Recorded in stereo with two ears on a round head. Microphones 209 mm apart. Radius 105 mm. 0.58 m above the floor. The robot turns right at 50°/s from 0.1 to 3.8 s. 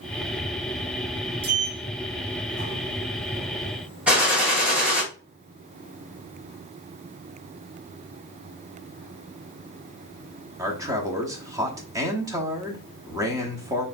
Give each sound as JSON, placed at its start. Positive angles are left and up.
{"t": 1.4, "sound": "a sliding door", "side_deg": -40, "distance_m": 1.4}
{"t": 4.1, "sound": "a gunshot", "side_deg": -5, "distance_m": 1.7}
{"t": 10.6, "sound": "a man speaking", "side_deg": -15, "distance_m": 1.1}